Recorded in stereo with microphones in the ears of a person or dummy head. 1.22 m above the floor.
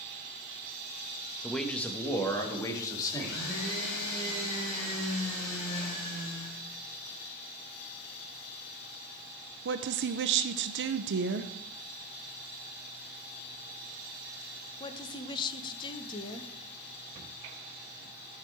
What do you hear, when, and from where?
1.4 s a man speaking: centre (ahead or behind), 1.0 m; by 3.4 s 20° left (ahead or behind), 2.5 m
3.1 s a blender: 80° left, 7.5 m
9.7 s a woman speaking: 60° right (ahead or behind), 0.7 m
14.8 s a woman speaking: 25° left (ahead or behind), 1.0 m